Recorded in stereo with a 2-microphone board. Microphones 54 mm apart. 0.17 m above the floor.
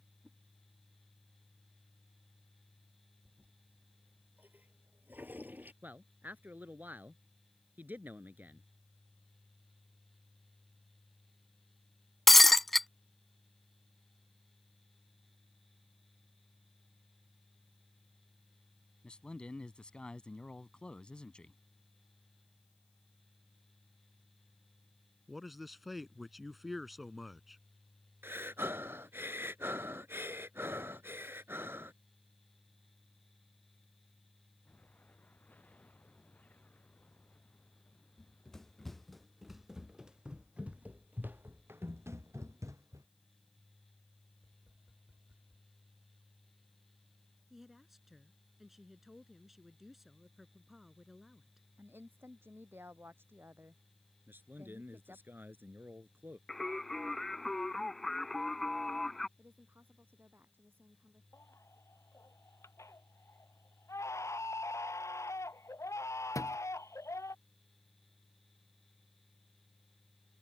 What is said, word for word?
Well, after a little while, he did know him again. Miss Linden is disguised in your old clothes, isn't she? What is this fate which you fear so much? He had asked her, and she had told him she would do so if her papa would allow it. An instant Jimmy Dale watched the other. Miss Linden is disguised in your old clothes. It is impossible to go back to the same conversation.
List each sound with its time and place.
0.2 s a whoosh: 30° right (ahead or behind)
3.2 s a toilet flushing: 35° right (ahead or behind)
5.8 s a man speaking: 35° right (ahead or behind)
12.3 s breaking glass: 5° left (ahead or behind)
19.0 s a man speaking: 20° left (ahead or behind)
25.3 s a man speaking: 5° right (ahead or behind)
28.2 s breathing: 50° right (ahead or behind)
34.6 s an explosion: 30° left (ahead or behind)
38.2 s running footsteps: 10° left (ahead or behind); by 43.1 s 75° right (ahead or behind)
44.4 s tapping: 35° right (ahead or behind)
47.5 s a woman speaking: 5° right (ahead or behind)
51.8 s a woman speaking: 45° right (ahead or behind)
54.3 s a man speaking: 40° right (ahead or behind)
56.5 s singing: 5° left (ahead or behind)
59.4 s a woman speaking: 40° right (ahead or behind)
61.3 s a baby crying: 60° left (ahead or behind)
66.3 s a thud: 70° left (ahead or behind)